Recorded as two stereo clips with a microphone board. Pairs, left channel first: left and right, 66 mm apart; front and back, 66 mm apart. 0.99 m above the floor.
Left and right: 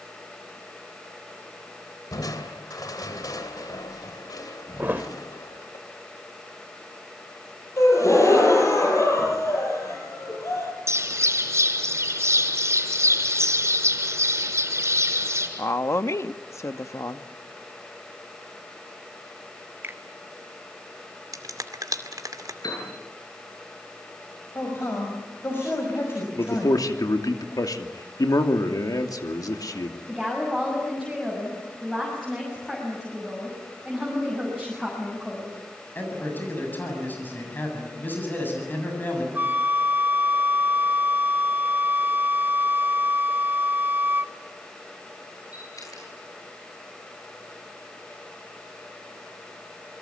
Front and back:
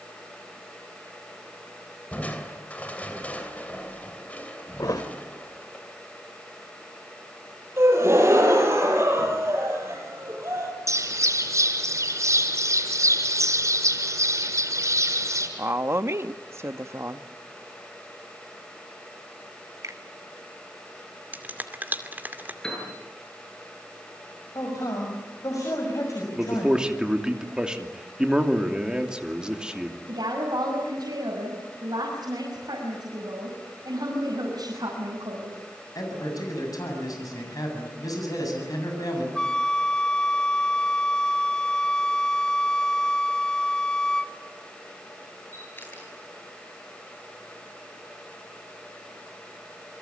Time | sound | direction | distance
2.1 | crushing | 70° left | 3 m
4.8 | a thud | 30° right | 2.0 m
7.8 | a gasp | 130° left | 5.5 m
10.9 | a bird | 135° right | 5 m
15.6 | a woman speaking | 130° left | 1.1 m
19.8 | a finger snap | 145° right | 2 m
21.3 | a finger snap | 115° right | 2.5 m
22.6 | a piano | 80° left | 8.5 m
24.6 | a man speaking | 35° left | 6 m
26.4 | a man speaking | 105° left | 2.5 m
30.1 | a woman speaking | 175° left | 7 m
36.0 | a man speaking | 30° left | 7.5 m
39.4 | a flute | 65° right | 0.8 m
45.5 | a camera shutter | 60° left | 9.5 m